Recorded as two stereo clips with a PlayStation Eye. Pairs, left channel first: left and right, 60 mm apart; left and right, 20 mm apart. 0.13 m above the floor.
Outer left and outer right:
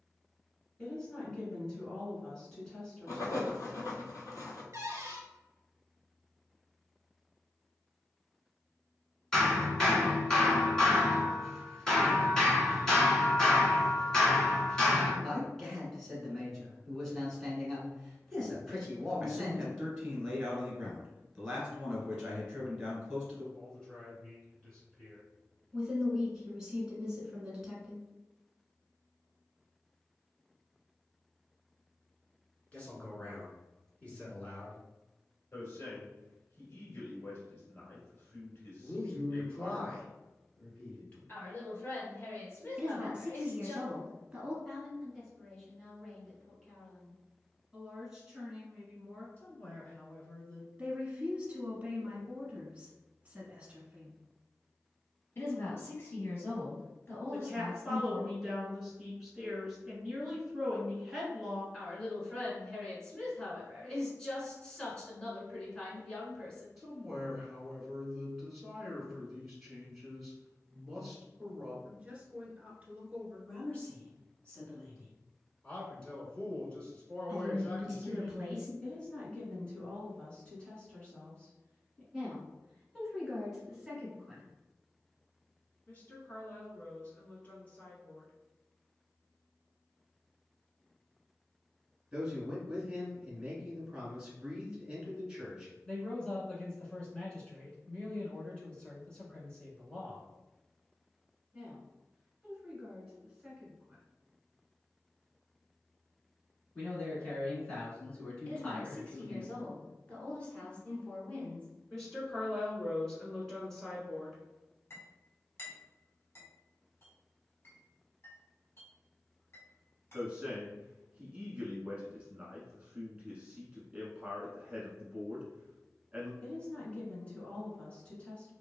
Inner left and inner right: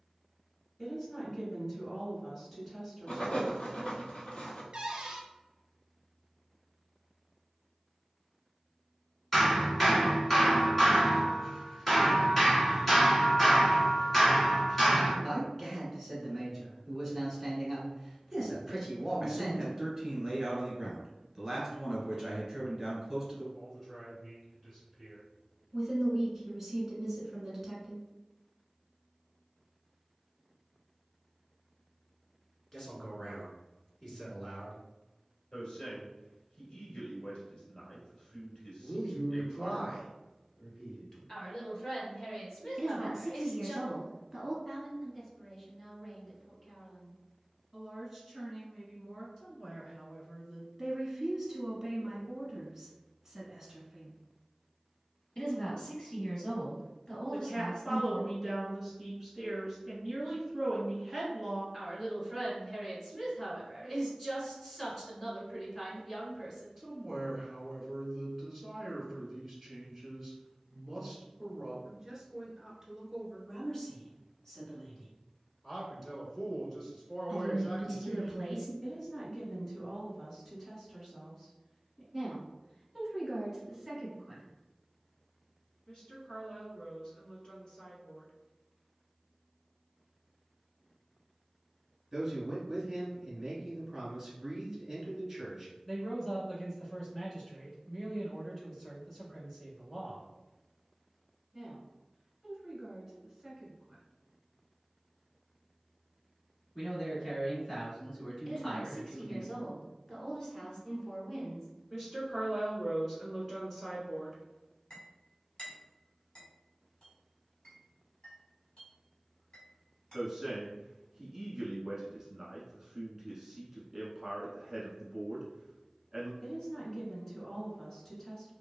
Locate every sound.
0.8 s a woman speaking: 15° left (ahead or behind), 1.5 m
3.1 s writing: 65° left (ahead or behind), 0.7 m
4.7 s a cupboard door: 50° right (ahead or behind), 0.7 m
9.3 s hammering: 10° left (ahead or behind), 1.1 m
15.2 s a man speaking: 5° left (ahead or behind), 1.3 m
19.2 s a man speaking: 10° right (ahead or behind), 1.4 m
23.5 s a man speaking: 15° left (ahead or behind), 1.8 m
25.7 s a woman speaking: 10° right (ahead or behind), 1.2 m
32.7 s a man speaking: 25° left (ahead or behind), 1.2 m
35.5 s a man speaking: 50° left (ahead or behind), 1.6 m
38.8 s a man speaking: 25° left (ahead or behind), 1.2 m
41.3 s a woman speaking: 40° left (ahead or behind), 1.7 m
42.8 s a woman speaking: 20° right (ahead or behind), 1.2 m
44.6 s a woman speaking: 5° left (ahead or behind), 1.7 m
47.7 s a woman speaking: 5° right (ahead or behind), 1.4 m
49.4 s a man speaking: 30° left (ahead or behind), 1.2 m
50.8 s a woman speaking: 25° right (ahead or behind), 1.1 m
55.4 s a woman speaking: 40° left (ahead or behind), 2.0 m
57.3 s a woman speaking: 5° right (ahead or behind), 1.7 m
61.7 s a woman speaking: 15° left (ahead or behind), 1.3 m
66.8 s a man speaking: 5° right (ahead or behind), 1.0 m
71.8 s a woman speaking: 20° right (ahead or behind), 1.4 m
73.5 s a woman speaking: 25° left (ahead or behind), 1.6 m
75.6 s a man speaking: 20° left (ahead or behind), 1.2 m
77.3 s a woman speaking: centre (ahead or behind), 1.7 m
78.8 s a woman speaking: 20° left (ahead or behind), 1.8 m
82.1 s a woman speaking: centre (ahead or behind), 1.4 m
85.9 s a woman speaking: 30° left (ahead or behind), 1.2 m
92.1 s a man speaking: 10° right (ahead or behind), 1.4 m
95.8 s a man speaking: 20° left (ahead or behind), 1.3 m
101.5 s a woman speaking: 5° right (ahead or behind), 1.5 m
106.8 s a man speaking: 25° left (ahead or behind), 1.5 m
108.5 s a woman speaking: 25° left (ahead or behind), 1.2 m
111.9 s a woman speaking: 10° left (ahead or behind), 1.1 m
114.9 s a clink: 45° left (ahead or behind), 1.9 m
120.1 s a man speaking: 25° right (ahead or behind), 1.1 m
126.4 s a woman speaking: 25° left (ahead or behind), 1.2 m